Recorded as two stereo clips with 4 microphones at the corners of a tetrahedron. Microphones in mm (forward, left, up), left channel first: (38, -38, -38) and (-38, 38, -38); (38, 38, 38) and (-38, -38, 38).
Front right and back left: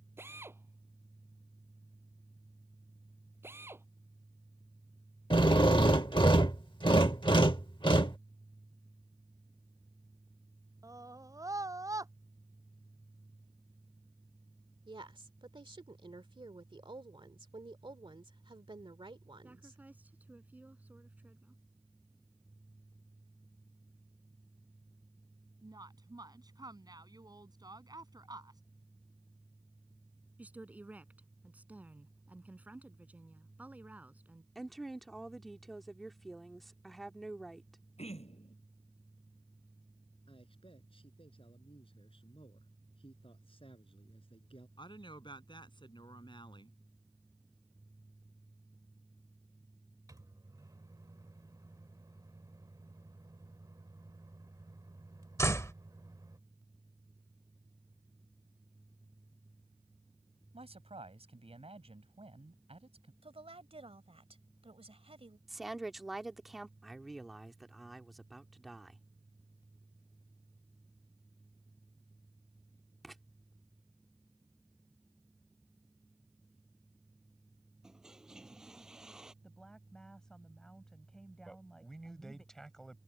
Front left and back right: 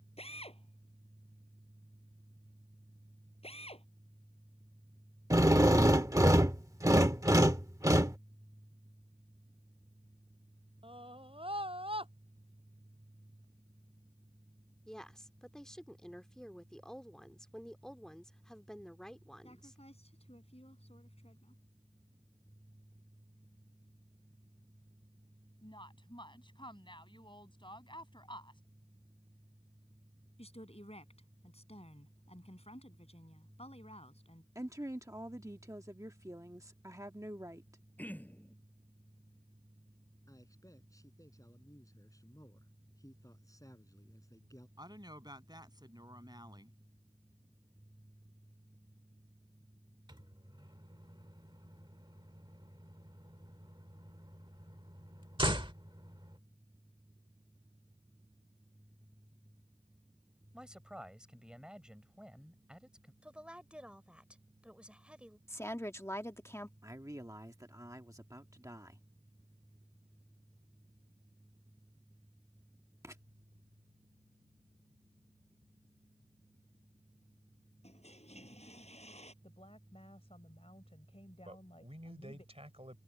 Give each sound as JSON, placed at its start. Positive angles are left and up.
{"t": 0.2, "sound": "a drill", "azimuth_deg": 70}
{"t": 5.3, "sound": "a drill", "azimuth_deg": -80}
{"t": 10.8, "sound": "a scream", "azimuth_deg": -165}
{"t": 14.9, "sound": "a woman speaking", "azimuth_deg": 130}
{"t": 19.4, "sound": "a woman speaking", "azimuth_deg": 60}
{"t": 25.6, "sound": "a woman speaking", "azimuth_deg": 85}
{"t": 30.4, "sound": "a woman speaking", "azimuth_deg": 60}
{"t": 34.5, "sound": "a woman speaking", "azimuth_deg": -130}
{"t": 38.0, "sound": "throat clearing", "azimuth_deg": -30}
{"t": 40.3, "sound": "a man speaking", "azimuth_deg": -15}
{"t": 44.8, "sound": "a woman speaking", "azimuth_deg": -85}
{"t": 50.1, "sound": "a microwave", "azimuth_deg": -175}
{"t": 55.4, "sound": "a door slam", "azimuth_deg": -105}
{"t": 60.5, "sound": "a man speaking", "azimuth_deg": 145}
{"t": 63.2, "sound": "a woman speaking", "azimuth_deg": 145}
{"t": 65.5, "sound": "a woman speaking", "azimuth_deg": 50}
{"t": 66.8, "sound": "a man speaking", "azimuth_deg": -135}
{"t": 73.0, "sound": "writing", "azimuth_deg": -135}
{"t": 77.8, "sound": "a toilet flushing", "azimuth_deg": 50}
{"t": 79.4, "sound": "a woman speaking", "azimuth_deg": 40}
{"t": 81.5, "sound": "a man speaking", "azimuth_deg": -130}